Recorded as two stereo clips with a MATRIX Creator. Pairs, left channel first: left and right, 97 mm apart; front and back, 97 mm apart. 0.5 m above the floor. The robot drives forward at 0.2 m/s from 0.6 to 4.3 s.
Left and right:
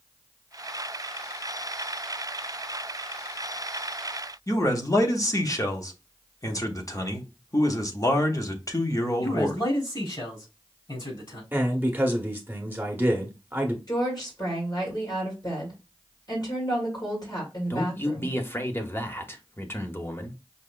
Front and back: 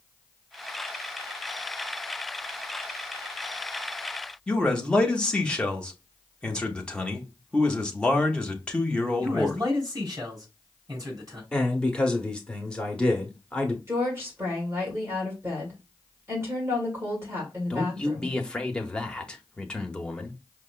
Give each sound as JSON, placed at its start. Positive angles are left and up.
{"t": 4.5, "sound": "a man speaking", "azimuth_deg": 75, "distance_m": 0.8}
{"t": 9.2, "sound": "a man speaking", "azimuth_deg": 130, "distance_m": 3.5}
{"t": 11.5, "sound": "a man speaking", "azimuth_deg": -65, "distance_m": 1.0}
{"t": 13.9, "sound": "a woman speaking", "azimuth_deg": 125, "distance_m": 2.0}
{"t": 17.7, "sound": "a man speaking", "azimuth_deg": 70, "distance_m": 0.7}